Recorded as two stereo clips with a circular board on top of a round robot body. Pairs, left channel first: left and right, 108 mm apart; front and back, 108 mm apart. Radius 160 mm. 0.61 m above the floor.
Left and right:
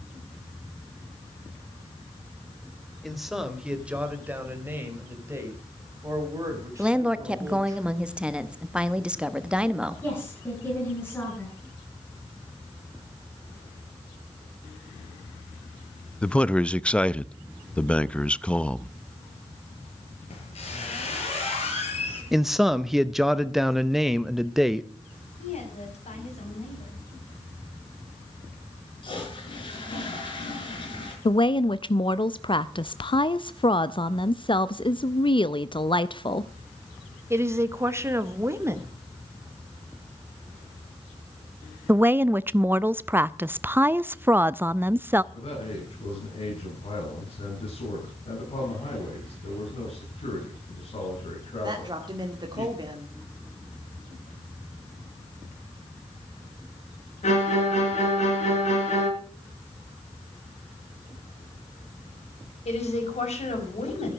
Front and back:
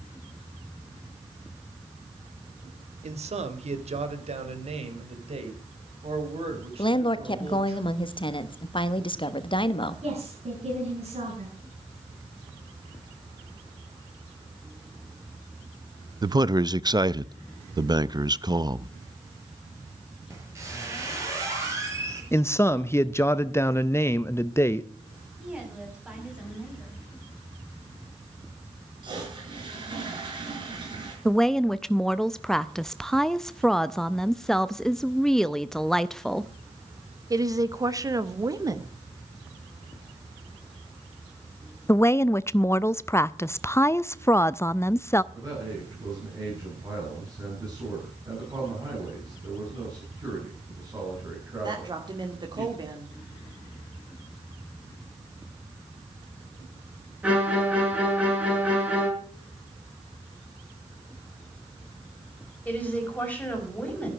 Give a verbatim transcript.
In some, he had jotted down a name and a date, or a word which... The landlord kept going among his tenants and finally discovered the dynamo. Yes, they've given me a sovereign. The putter is excited. The banker is calm. In some, he had jotted down a name and a date. He had lived by his own measure. The way in which mortals practice pious frauds on themselves is really delightful. It is a question of women. The way in which mortals practice pious frauds on themselves. That age was an age of violence and disorder, and upon the highways there was no security for the solitary traveler. That dropped him into the coal bin. It is a question of women.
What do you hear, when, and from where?
3.0 s a man speaking: straight behind, 2 m; by 7.8 s 150° right, 5.5 m
6.8 s a woman speaking: 10° right, 1.5 m
10.0 s a woman speaking: 160° left, 8.5 m
16.2 s a man speaking: 165° left, 0.7 m
20.3 s a squeak: 115° left, 6.5 m
22.3 s a man speaking: 5° right, 0.9 m
25.4 s a woman speaking: 100° left, 6.5 m
29.0 s a toilet flushing: 135° left, 6 m
31.2 s a woman speaking: 85° left, 0.7 m
37.3 s a woman speaking: 145° right, 1.5 m
41.9 s a woman speaking: 40° right, 0.6 m
45.3 s a man speaking: 125° left, 8 m
51.6 s a man speaking: 135° right, 2 m
57.2 s a violin: 100° left, 5.5 m
62.6 s a woman speaking: 75° left, 5.5 m